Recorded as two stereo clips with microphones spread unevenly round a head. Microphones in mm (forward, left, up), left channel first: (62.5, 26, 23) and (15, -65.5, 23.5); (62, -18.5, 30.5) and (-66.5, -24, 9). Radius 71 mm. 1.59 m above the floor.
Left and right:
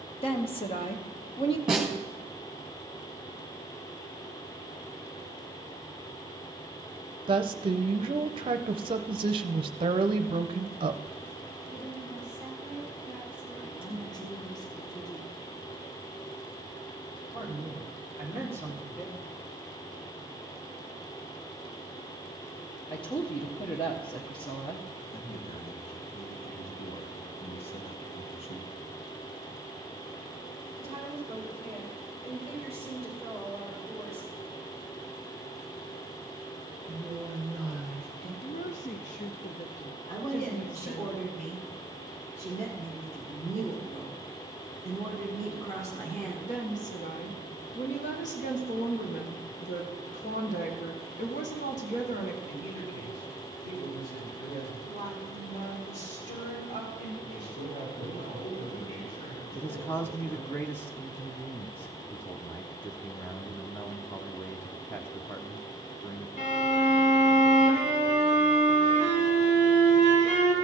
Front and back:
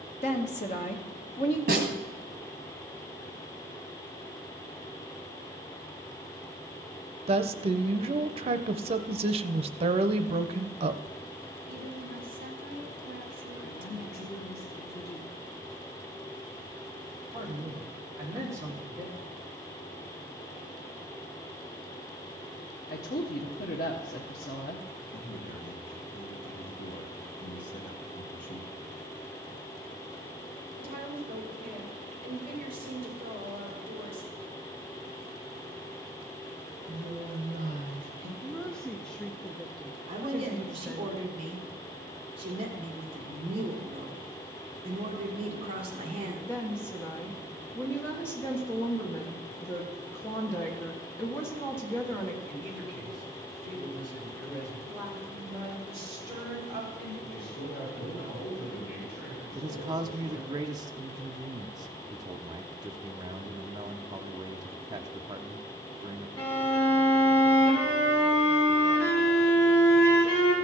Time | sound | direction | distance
0.2 | a woman speaking | 35° left | 1.2 m
1.7 | a snare drum | 155° left | 2.5 m
7.3 | a woman speaking | 140° right | 0.6 m
11.7 | a woman speaking | 160° left | 1.9 m
13.6 | a woman speaking | 10° left | 1.4 m
17.3 | a man speaking | 110° left | 3 m
22.9 | a woman speaking | 20° left | 1.1 m
25.1 | a man speaking | 40° left | 1.5 m
30.8 | a woman speaking | 130° left | 5 m
36.9 | a woman speaking | 150° left | 2.5 m
38.4 | a woman speaking | 85° left | 0.5 m
40.1 | a woman speaking | 130° left | 1.7 m
46.5 | a woman speaking | 75° left | 1.4 m
52.5 | a man speaking | 95° left | 6 m
54.8 | a woman speaking | 100° left | 5.5 m
57.2 | a man speaking | 50° left | 4.5 m
59.5 | a man speaking | 120° left | 0.5 m
66.4 | a violin | 75° left | 3.5 m